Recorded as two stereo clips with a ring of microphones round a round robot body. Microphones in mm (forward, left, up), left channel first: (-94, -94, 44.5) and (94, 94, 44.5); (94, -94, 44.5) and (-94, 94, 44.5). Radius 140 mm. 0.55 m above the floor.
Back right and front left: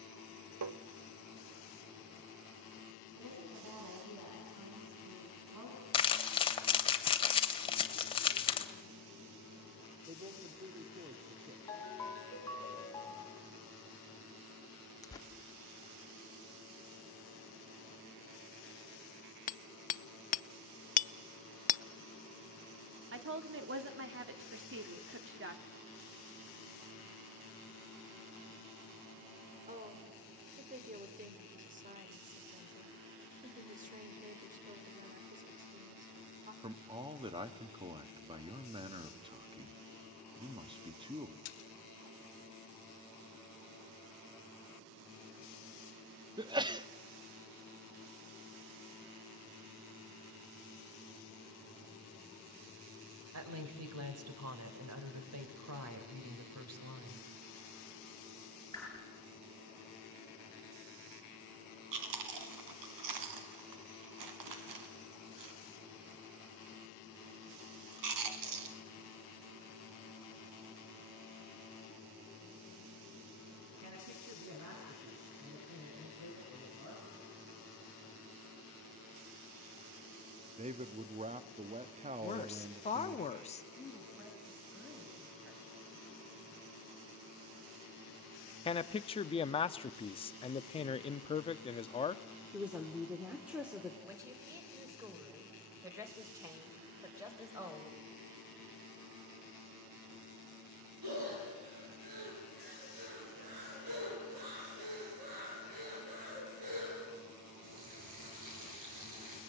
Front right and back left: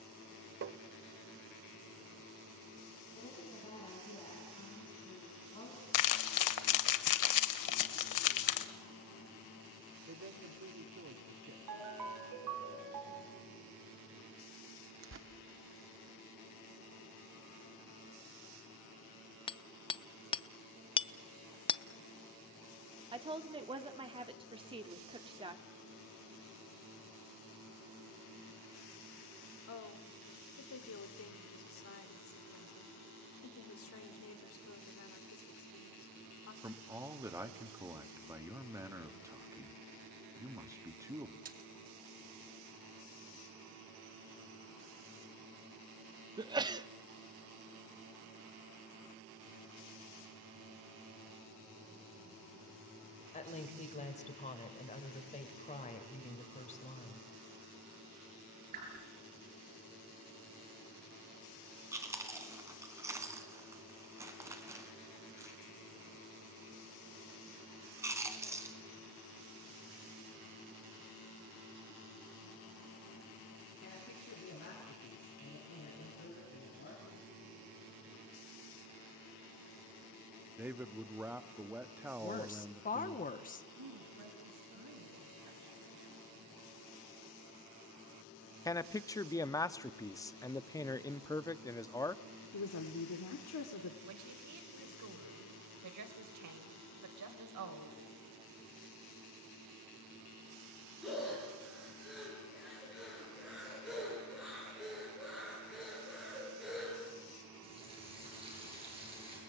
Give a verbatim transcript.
I told him it wasn't my habit to proceed with cooked duck. Oh, I think they would gain his silence sometimes, thinking his strange nature spoke an anarchistic schemes. From all that I can collect by your manner of talking, you must be two of them. At length he glanced upon it and uttered a faint cry at reading the first line. Can a picture be a masterpiece in, in an imperfectly art? David would wrap the wet towel worse, around the far finger. Worse. Can a picture be a masterpiece and the painter imperfect in his art? She was a leading actress of the... When she appeared in the schoolroom, her dress was changed, but just as old.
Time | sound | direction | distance
0.6 | tapping | 80° left | 0.7 m
3.1 | a woman speaking | 25° left | 6 m
5.9 | crumpling | 65° right | 1.1 m
10.1 | a man speaking | 110° left | 1.9 m
11.7 | a ringtone | 145° left | 2.5 m
15.0 | tearing paper | 150° left | 1.1 m
19.5 | hammering | 100° right | 0.5 m
23.1 | a woman speaking | 70° left | 1.5 m
29.7 | a woman speaking | 15° right | 1.8 m
36.6 | a man speaking | 75° left | 1.2 m
41.5 | a splash | 165° right | 1.1 m
46.4 | a sneeze | 90° left | 0.6 m
53.3 | a woman speaking | 20° left | 3 m
58.7 | a whoosh | 145° left | 9 m
61.9 | chewing | 55° left | 1.8 m
73.8 | a man speaking | 5° left | 6 m
80.6 | a man speaking | 60° left | 0.6 m
82.2 | a woman speaking | 85° right | 1.0 m
83.8 | a woman speaking | 130° left | 4.5 m
88.7 | a man speaking | 105° right | 0.6 m
92.5 | a woman speaking | 40° right | 1.4 m
94.1 | a woman speaking | 125° left | 3.5 m
101.0 | breathing | 45° left | 8.5 m
107.6 | a running tap | 65° left | 8 m